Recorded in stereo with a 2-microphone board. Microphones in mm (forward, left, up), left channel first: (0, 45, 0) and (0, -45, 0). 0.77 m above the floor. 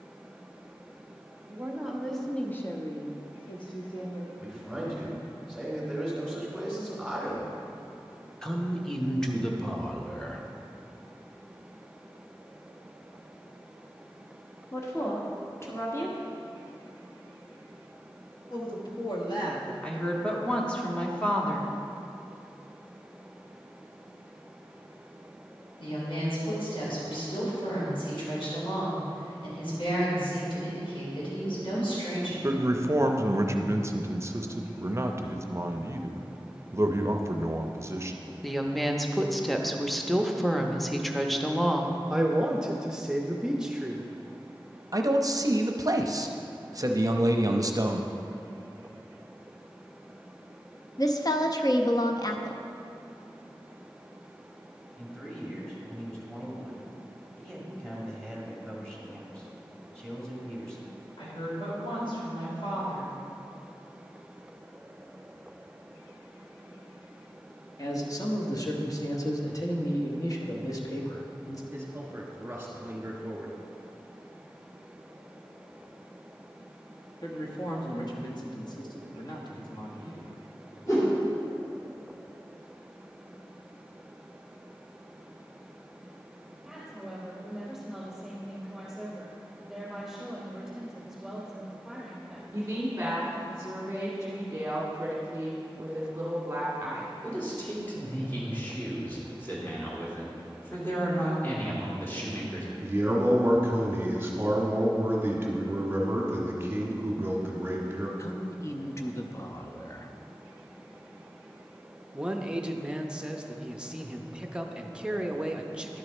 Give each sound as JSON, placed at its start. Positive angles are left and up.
{"t": 1.5, "sound": "a woman speaking", "side_deg": -15, "distance_m": 1.4}
{"t": 4.4, "sound": "a man speaking", "side_deg": 5, "distance_m": 3.0}
{"t": 8.4, "sound": "a man speaking", "side_deg": 5, "distance_m": 0.8}
{"t": 14.7, "sound": "a woman speaking", "side_deg": 30, "distance_m": 1.3}
{"t": 18.5, "sound": "a man speaking", "side_deg": 55, "distance_m": 1.4}
{"t": 19.8, "sound": "a woman speaking", "side_deg": 10, "distance_m": 1.1}
{"t": 25.8, "sound": "a woman speaking", "side_deg": 75, "distance_m": 3.5}
{"t": 32.4, "sound": "a man speaking", "side_deg": -30, "distance_m": 0.6}
{"t": 38.4, "sound": "a woman speaking", "side_deg": 0, "distance_m": 0.7}
{"t": 42.1, "sound": "a man speaking", "side_deg": -5, "distance_m": 0.6}
{"t": 44.9, "sound": "a man speaking", "side_deg": -40, "distance_m": 0.6}
{"t": 51.0, "sound": "a woman speaking", "side_deg": 45, "distance_m": 0.7}
{"t": 55.0, "sound": "a man speaking", "side_deg": 10, "distance_m": 1.9}
{"t": 61.2, "sound": "a woman speaking", "side_deg": 65, "distance_m": 3.0}
{"t": 67.8, "sound": "a man speaking", "side_deg": 40, "distance_m": 1.1}
{"t": 71.7, "sound": "a man speaking", "side_deg": -25, "distance_m": 1.5}
{"t": 77.2, "sound": "a man speaking", "side_deg": 50, "distance_m": 1.4}
{"t": 80.9, "sound": "a whoosh", "side_deg": 40, "distance_m": 2.5}
{"t": 86.7, "sound": "a woman speaking", "side_deg": 0, "distance_m": 3.0}
{"t": 92.5, "sound": "a woman speaking", "side_deg": -25, "distance_m": 1.5}
{"t": 97.2, "sound": "a man speaking", "side_deg": 25, "distance_m": 2.5}
{"t": 102.8, "sound": "a man speaking", "side_deg": -25, "distance_m": 1.2}
{"t": 108.2, "sound": "a man speaking", "side_deg": 30, "distance_m": 0.7}
{"t": 112.1, "sound": "a man speaking", "side_deg": -10, "distance_m": 0.6}